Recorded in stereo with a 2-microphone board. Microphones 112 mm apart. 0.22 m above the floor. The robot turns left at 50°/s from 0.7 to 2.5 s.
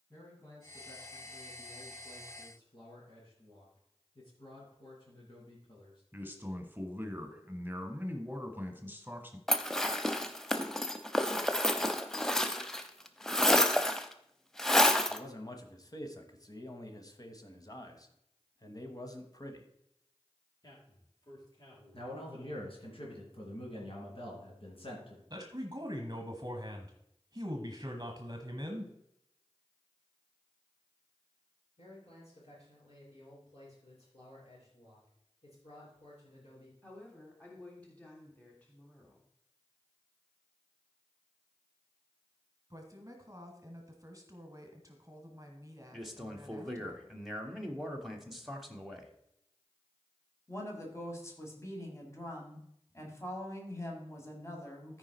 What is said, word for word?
Mary glanced affectionately at the old place with its flower-edged walk, its broad porch and adobe pillars. It is still in full vigor, and there are many water plants and stalks and... There wasn't much of his face I could see, only his face and his eyes. And they wasn't pretty. Captain, first cavalry. Now when all the mirrors contributed for the Mugenyama bell had been sent to... Let Grigori know beforehand. He will be sure not to let him in. Mary glanced affectionately at the old place with its flower-edged walk, its broad porch and adobe... However, I'm going to dine there tomorrow. So I threw my cloth in at the first doorway and took hold of my meat axe. It is still in full vigor, and there are many water plants and stalks in the way. One of the ghosts was beating a drum, and following him was another who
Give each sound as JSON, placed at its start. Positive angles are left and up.
{"t": 0.1, "sound": "a man speaking", "azimuth_deg": 145, "distance_m": 3.0}
{"t": 6.1, "sound": "a man speaking", "side_deg": -20, "distance_m": 1.3}
{"t": 9.5, "sound": "dishes clattering", "side_deg": 5, "distance_m": 0.6}
{"t": 15.1, "sound": "a man speaking", "side_deg": 35, "distance_m": 1.2}
{"t": 20.6, "sound": "a man speaking", "side_deg": 40, "distance_m": 4.0}
{"t": 21.9, "sound": "a man speaking", "side_deg": 55, "distance_m": 2.5}
{"t": 25.3, "sound": "a man speaking", "side_deg": -35, "distance_m": 1.2}
{"t": 31.8, "sound": "a man speaking", "side_deg": 65, "distance_m": 5.0}
{"t": 36.8, "sound": "a woman speaking", "side_deg": 15, "distance_m": 1.3}
{"t": 42.7, "sound": "a woman speaking", "side_deg": -30, "distance_m": 1.6}
{"t": 45.9, "sound": "a man speaking", "side_deg": 0, "distance_m": 0.9}
{"t": 50.5, "sound": "a woman speaking", "side_deg": 25, "distance_m": 1.8}